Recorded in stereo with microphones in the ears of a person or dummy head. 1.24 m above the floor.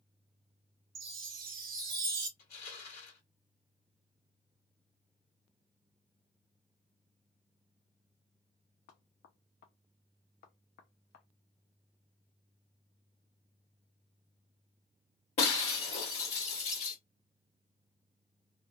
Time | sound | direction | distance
0.9 | a chime | 40° right (ahead or behind) | 0.6 m
2.4 | crushing | 50° left (ahead or behind) | 1.4 m
8.9 | knocking | 45° left (ahead or behind) | 0.7 m
15.4 | breaking glass | 35° left (ahead or behind) | 1.5 m